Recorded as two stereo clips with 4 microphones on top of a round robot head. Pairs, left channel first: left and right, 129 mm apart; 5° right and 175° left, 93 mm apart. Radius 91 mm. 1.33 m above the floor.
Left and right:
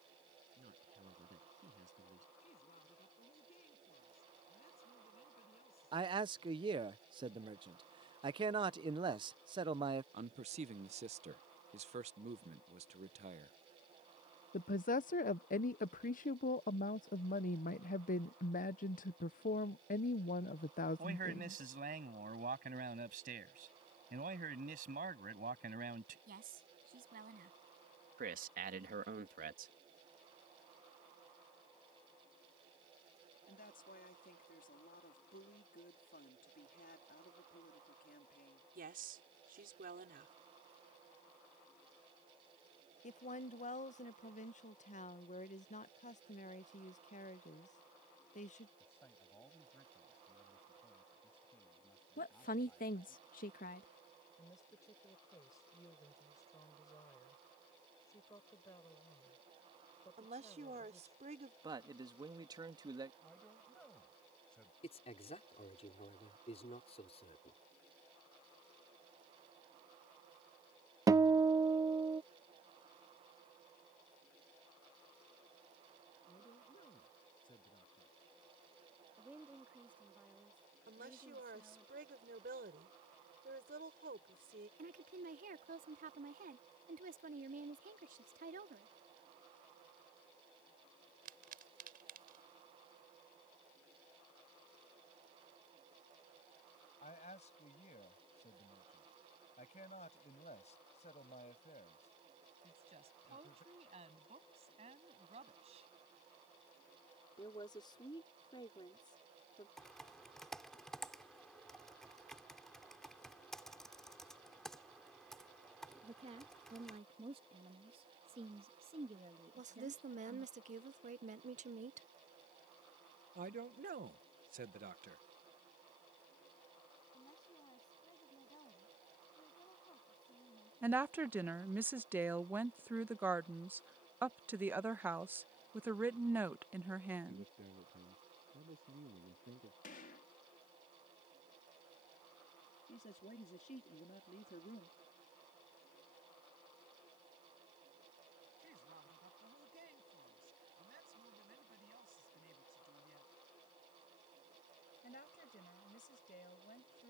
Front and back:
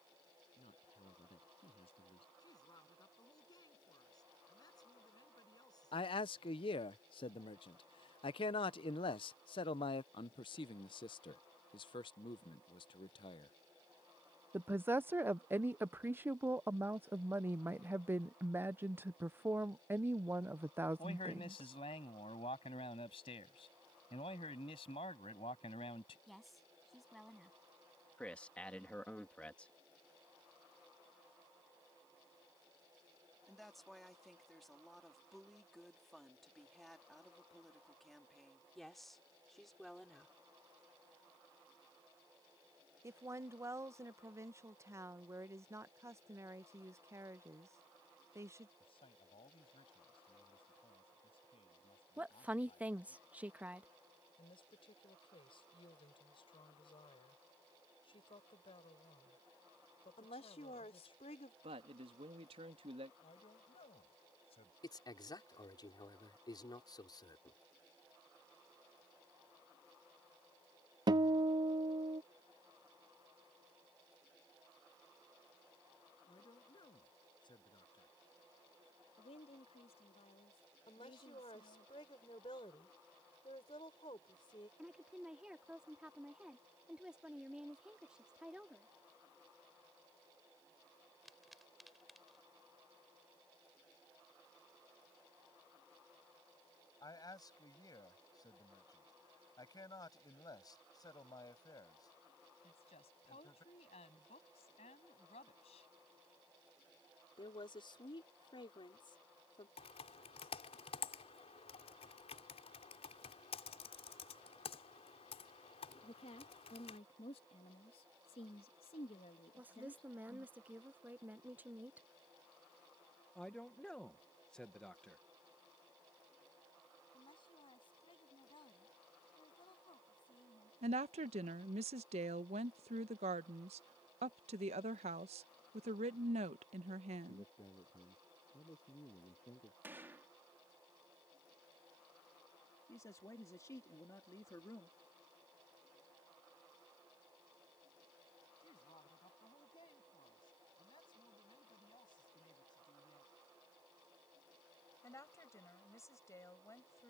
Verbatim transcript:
Not, however, that he has the least. He's rounded up the whole gang for us, and that's more than anybody else. I ask a year, said the merchant. I cannot, in less, settle my... On perceiving the sister, his first movement was to retire. The possessor of any appreciable amount of money might have been imagined to perform any one of a thousand things. I heard Missus Langmore walking around upstairs, and I heard Miss Margaret walking around t- Yes, she's well enough. Chris added her own threats. And that's why I think there's a lot of bully good fun to be had out of a political campaign. Yes, she's well enough. If one dwells in a provincial town where it is not customary to use carriages, they should... What funny things, she cried. In this particular case, yielding to his strong desire, she thought the battle won. Unless you are a sprig of... But it is when we turn to elect... I don't know. Its exact origin, however, is not so certain. The wind increased in violence. Unless you are a sprig of nobility, there is little hope of seeing... And I could pin my hair close on top of my head and twist one of your man's handkerchiefs tight over it. I ask a year, said the merchant. I cannot, in less, settle my affairs. It's just poetry and books and rubbish. There was a sweet fragrance from... The cat, unlike most animals, seems singularly... Was this the man Mister Gilverthwaite meant me to meet? I don't know, said the doctor. And after dinner, Missus Dale went through the gardens, up to the other house, with a written note in her hand. She's as white as a sheet and will not leave her room. She's rounded up the whole gang for us, and that's more than anybody else has been able to do yet. And after dinner, Missus Dale went through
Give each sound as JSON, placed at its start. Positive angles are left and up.
{"t": 0.6, "sound": "a man speaking", "azimuth_deg": -45}
{"t": 2.4, "sound": "a woman speaking", "azimuth_deg": 40}
{"t": 5.9, "sound": "a man speaking", "azimuth_deg": -35}
{"t": 10.1, "sound": "a man speaking", "azimuth_deg": -50}
{"t": 14.5, "sound": "a woman speaking", "azimuth_deg": 105}
{"t": 21.0, "sound": "a man speaking", "azimuth_deg": -55}
{"t": 26.3, "sound": "a woman speaking", "azimuth_deg": -95}
{"t": 28.2, "sound": "a man speaking", "azimuth_deg": -85}
{"t": 33.5, "sound": "a woman speaking", "azimuth_deg": 80}
{"t": 38.8, "sound": "a woman speaking", "azimuth_deg": -95}
{"t": 43.0, "sound": "a woman speaking", "azimuth_deg": 115}
{"t": 48.8, "sound": "a man speaking", "azimuth_deg": 15}
{"t": 52.2, "sound": "a woman speaking", "azimuth_deg": 100}
{"t": 54.4, "sound": "a woman speaking", "azimuth_deg": 20}
{"t": 60.2, "sound": "a woman speaking", "azimuth_deg": -40}
{"t": 61.6, "sound": "a man speaking", "azimuth_deg": -150}
{"t": 63.2, "sound": "a man speaking", "azimuth_deg": 5}
{"t": 64.8, "sound": "a man speaking", "azimuth_deg": 35}
{"t": 71.1, "sound": "a guitar", "azimuth_deg": -150}
{"t": 76.3, "sound": "a man speaking", "azimuth_deg": 30}
{"t": 79.2, "sound": "a woman speaking", "azimuth_deg": -10}
{"t": 80.9, "sound": "a woman speaking", "azimuth_deg": -60}
{"t": 84.8, "sound": "a woman speaking", "azimuth_deg": -100}
{"t": 91.2, "sound": "a pop", "azimuth_deg": -95}
{"t": 97.0, "sound": "a man speaking", "azimuth_deg": 40}
{"t": 102.6, "sound": "a woman speaking", "azimuth_deg": -40}
{"t": 107.4, "sound": "a woman speaking", "azimuth_deg": 25}
{"t": 109.8, "sound": "typing on a keyboard", "azimuth_deg": 5}
{"t": 116.0, "sound": "a woman speaking", "azimuth_deg": -35}
{"t": 119.6, "sound": "a woman speaking", "azimuth_deg": -110}
{"t": 123.3, "sound": "a man speaking", "azimuth_deg": -90}
{"t": 127.1, "sound": "a woman speaking", "azimuth_deg": 25}
{"t": 130.8, "sound": "a woman speaking", "azimuth_deg": -165}
{"t": 137.3, "sound": "a man speaking", "azimuth_deg": -65}
{"t": 139.8, "sound": "a gunshot", "azimuth_deg": 105}
{"t": 142.9, "sound": "a man speaking", "azimuth_deg": 50}
{"t": 148.6, "sound": "a woman speaking", "azimuth_deg": -60}
{"t": 155.0, "sound": "a woman speaking", "azimuth_deg": 50}